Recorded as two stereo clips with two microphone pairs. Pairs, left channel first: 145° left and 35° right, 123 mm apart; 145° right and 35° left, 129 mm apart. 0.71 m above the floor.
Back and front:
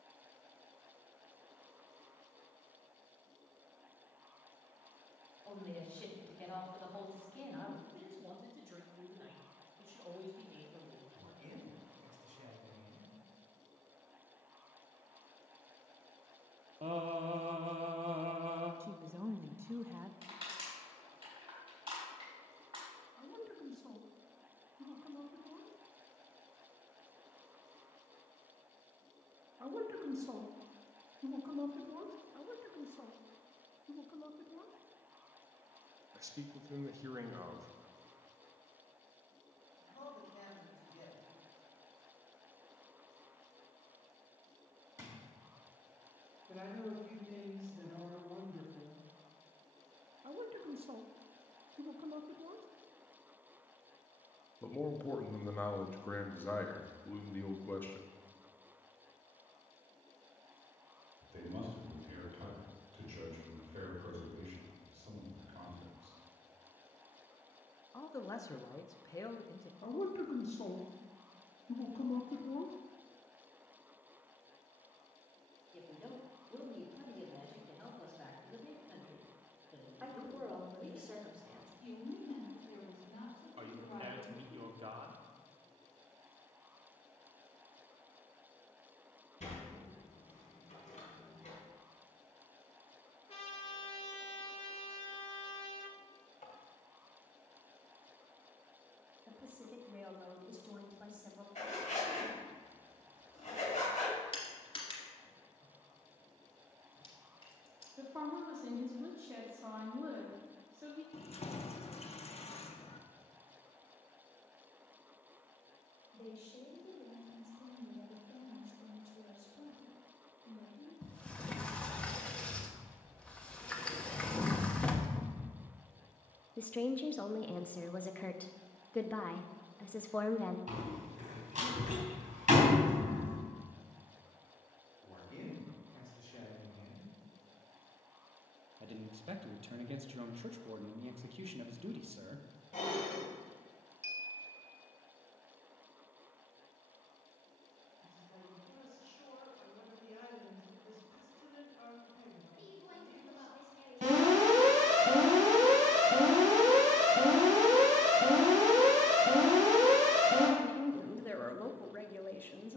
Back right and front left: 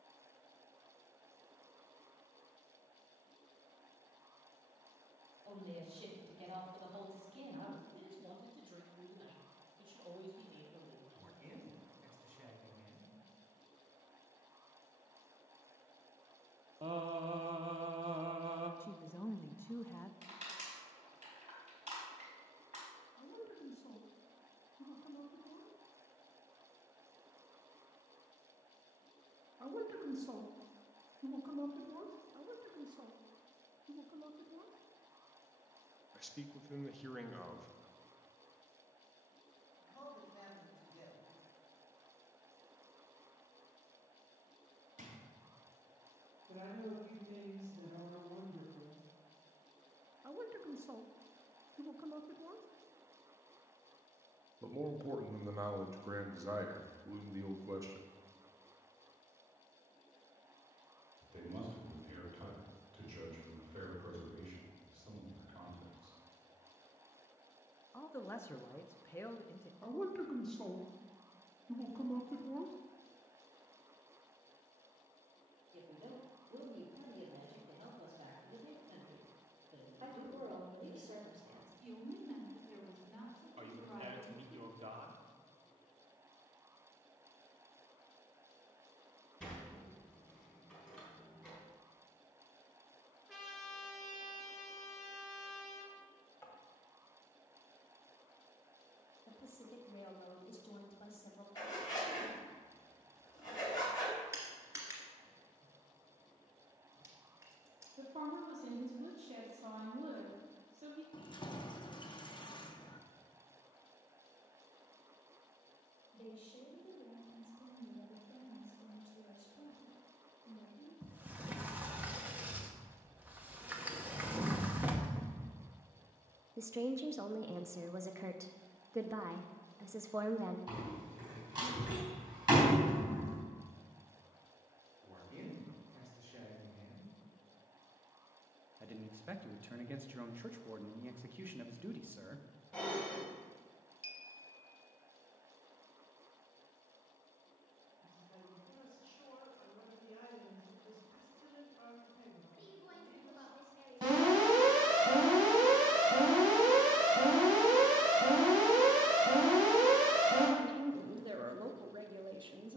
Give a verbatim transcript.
Only a ship to get off with a whole skin out. Liz wanted to drink through the night, but she'd always be late for work. Poor Ellie gets to share the money. Uh, she was only too happy. I wonder who saw it. You want to come out the door? I want to console. You won't come out the door? I want to console. You won't come out the door? I speak within the hearing of. Hold the cabinet together. But I know a few things that are wonderful. I want to consult. You will come out the door? But more important than the knowledge Graham desired loomed the old question. They must have been airtight to judge from the fair preservation of some of their contents. All the lesser lights paled into. I want to consult. You will come out the door? If we don't, we'll need plenty of magic to help us back to the big country. But the world, in each circumstance, the only man here is not. Are you prepared to meet your God? The Pacific Railroad is joined by several. The farmer was in his woodshed sawing wood, so he. They shared the room and spent near the families from which they are sprung. And their The stranger's only answer was a curt goodbye as his form vanished. Why, Ellie? Asked the shaggy man. I didn't expect you would turn against your own churchwarden in the execution of his duty, sir. Missus Lightning, give us ashore on one of the islands of this pestilent archipelago. Are you going to pull out this very In England, there are local regulations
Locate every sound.
5.5 s a woman speaking: 70° left, 2.5 m
7.9 s a man speaking: 25° left, 1.3 m
11.2 s a man speaking: 40° right, 2 m
16.8 s singing: 10° right, 0.8 m
18.8 s a woman speaking: 90° right, 0.5 m
20.2 s crushing: 10° left, 3.5 m
23.2 s a man speaking: 130° right, 1.4 m
29.6 s a man speaking: 5° left, 1.2 m
32.3 s a man speaking: 80° left, 1.0 m
36.1 s a man speaking: 60° right, 0.8 m
39.8 s a man speaking: 155° left, 4 m
45.0 s a drawer: 35° left, 2 m
46.5 s a woman speaking: 55° left, 1.8 m
50.2 s a man speaking: 30° right, 0.7 m
54.6 s a man speaking: 85° left, 0.9 m
61.2 s a man speaking: 10° right, 3.5 m
67.9 s a man speaking: 165° left, 0.6 m
69.8 s a man speaking: 130° left, 0.9 m
75.7 s a woman speaking: 60° left, 2.0 m
80.0 s a woman speaking: 50° left, 2.5 m
81.8 s a woman speaking: 125° left, 2.5 m
83.6 s a man speaking: 5° left, 1.4 m
89.4 s a sliding door: 130° left, 3.5 m
93.3 s a trumpet: 125° left, 2 m
96.4 s tapping: 145° left, 2 m
99.3 s a woman speaking: 110° right, 1.3 m
101.5 s a zipper: 155° left, 4.5 m
104.3 s crushing: 105° left, 2 m
108.0 s a woman speaking: 35° left, 1.6 m
111.1 s keys jangling: 165° left, 0.7 m
116.1 s a woman speaking: 175° left, 3 m
121.0 s a sliding door: 85° left, 0.9 m
126.6 s a woman speaking: 85° left, 0.7 m
130.7 s a door slam: 25° right, 4 m
135.0 s a man speaking: 100° left, 2 m
138.8 s a man speaking: 35° right, 0.7 m
142.7 s dishes clattering: 135° left, 2.5 m
144.0 s a clink: 100° right, 0.8 m
148.0 s a woman speaking: 165° left, 3 m
152.5 s a woman speaking: 135° left, 4 m
154.0 s an alarm: 20° right, 4.5 m
160.6 s a woman speaking: 75° left, 0.8 m